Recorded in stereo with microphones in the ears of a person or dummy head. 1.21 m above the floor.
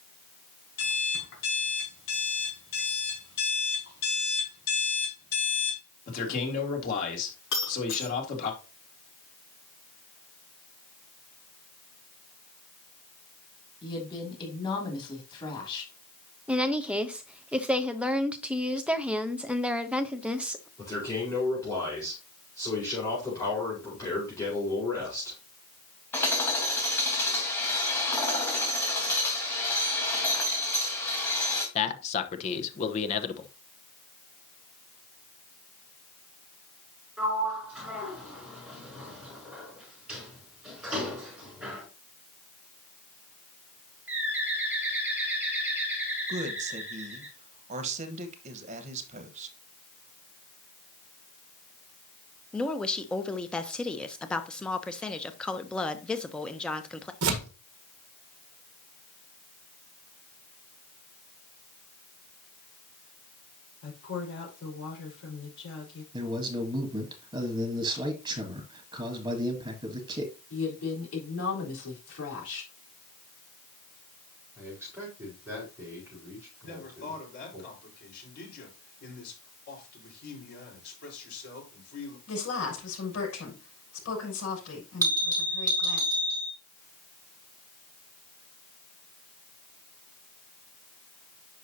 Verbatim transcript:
But there came no replies, so he shut off the power. He had been ignominiously thrashed. In any case, if they had learned to use their hands and their inventiveness... But there came no replies, so he shut off the power and prepared to get a little rest. That, Socrates, will be inevitable. Good, said he. Our syndic is at his post. Nor was she overly fastidious about the small percentage of colored blood visible in John's complexion. I poured out the water from the jug. There was no movement other than the slight tremor caused by the impact of the kick. He had been ignominiously thrashed. I expected that day to reach... Never thought of that complication, did you? In this off to Bohemia and express yourself and freely... This last was from Bertram, spoken softly and with a hurried glance.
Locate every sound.
0.8 s an alarm clock: 80° left, 4.5 m
6.1 s a man speaking: 45° left (ahead or behind), 2.5 m
7.5 s breaking glass: 80° left, 4.5 m
13.8 s a woman speaking: 25° left (ahead or behind), 2.5 m
16.5 s a woman speaking: centre (ahead or behind), 0.8 m
20.8 s a man speaking: 20° left (ahead or behind), 4.5 m
26.1 s hammering: 15° left (ahead or behind), 2.5 m
31.8 s a man speaking: 35° left (ahead or behind), 0.9 m
37.2 s a sliding door: centre (ahead or behind), 5.5 m
44.1 s a bird: 5° right (ahead or behind), 2 m
46.3 s a woman speaking: 40° right (ahead or behind), 1.2 m
52.5 s a woman speaking: 5° left (ahead or behind), 0.9 m
57.2 s tearing paper: 70° right (ahead or behind), 1.9 m
63.8 s a woman speaking: 75° left (ahead or behind), 5 m
66.1 s a man speaking: 25° right (ahead or behind), 1.3 m
70.5 s a woman speaking: 85° left, 4 m
74.5 s a man speaking: 10° right (ahead or behind), 4.5 m
76.6 s a man speaking: 55° left (ahead or behind), 4.5 m
82.3 s a woman speaking: 80° left, 6.5 m
85.0 s a bell: 15° right (ahead or behind), 4.5 m